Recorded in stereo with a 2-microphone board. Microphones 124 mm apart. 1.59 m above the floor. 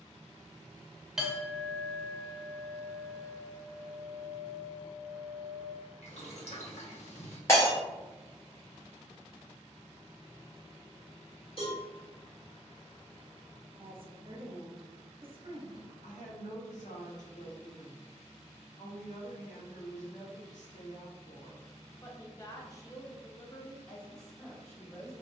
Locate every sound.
1.2 s a clink: 5° right (ahead or behind), 0.7 m
6.0 s boiling: 65° left (ahead or behind), 0.9 m
7.5 s breaking glass: 20° left (ahead or behind), 1.1 m
11.6 s a cowbell: 45° left (ahead or behind), 1.4 m
13.8 s a woman speaking: 45° right (ahead or behind), 0.8 m
16.0 s a woman speaking: 90° left, 0.9 m
22.0 s a woman speaking: 25° left (ahead or behind), 0.6 m
23.9 s a woman speaking: 5° left (ahead or behind), 1.7 m